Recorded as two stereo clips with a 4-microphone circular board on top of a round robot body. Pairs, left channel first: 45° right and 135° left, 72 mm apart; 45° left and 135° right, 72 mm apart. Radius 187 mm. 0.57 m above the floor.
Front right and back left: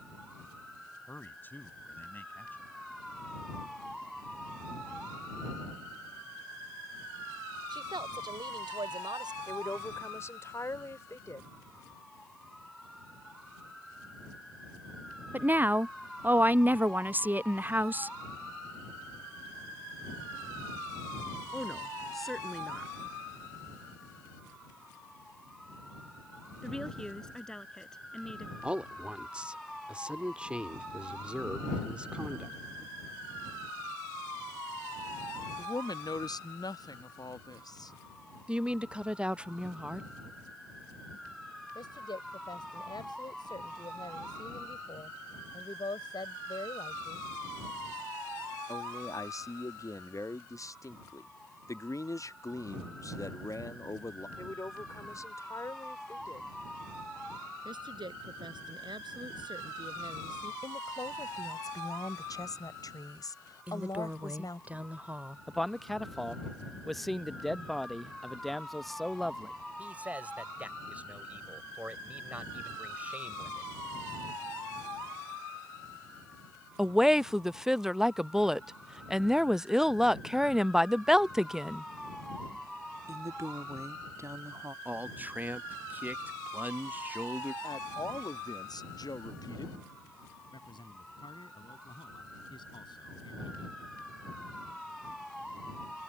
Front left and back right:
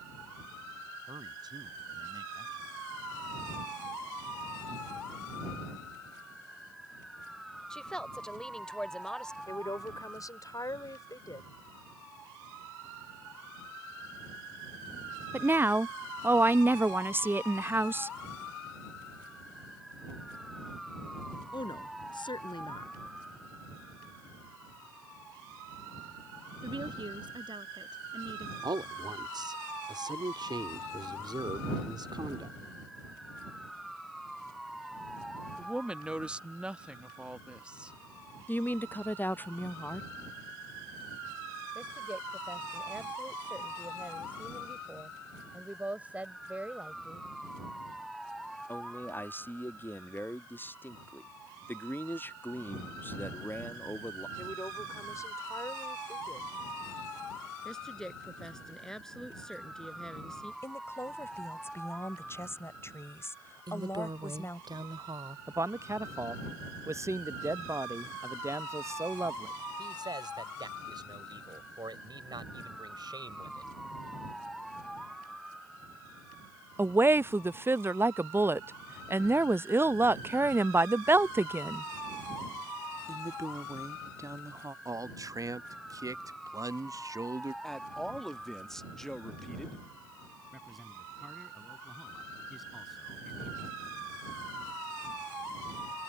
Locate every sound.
1.1 s a man speaking: 110° right
7.7 s a woman speaking: 125° left
9.5 s a woman speaking: 5° left
15.3 s a woman speaking: 175° right
21.5 s a woman speaking: 45° left
26.6 s a woman speaking: 125° right
28.6 s a man speaking: 150° right
35.6 s a woman speaking: 60° right
38.5 s a woman speaking: 75° left
41.8 s a woman speaking: 65° right
48.7 s a man speaking: 10° right
54.4 s a woman speaking: straight ahead
57.6 s a woman speaking: 130° left
60.6 s a woman speaking: 10° right
63.7 s a woman speaking: 155° right
65.5 s a man speaking: 130° right
69.8 s a man speaking: 155° right
76.8 s a woman speaking: 145° right
83.1 s a woman speaking: straight behind
84.8 s a man speaking: 160° right
87.6 s a man speaking: 40° right
90.5 s a man speaking: 45° right